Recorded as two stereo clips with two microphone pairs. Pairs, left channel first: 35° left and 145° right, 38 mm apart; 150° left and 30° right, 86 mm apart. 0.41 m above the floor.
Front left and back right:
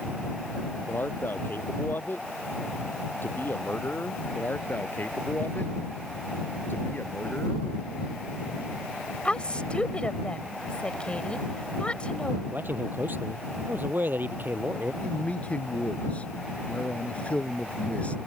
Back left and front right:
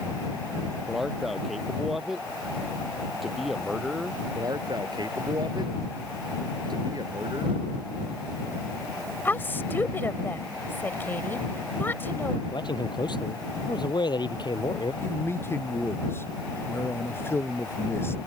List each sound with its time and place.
0.9 s a man speaking: 55° left
4.3 s a man speaking: 5° left
9.2 s a woman speaking: 85° left
12.5 s a man speaking: straight behind
15.0 s a man speaking: 85° left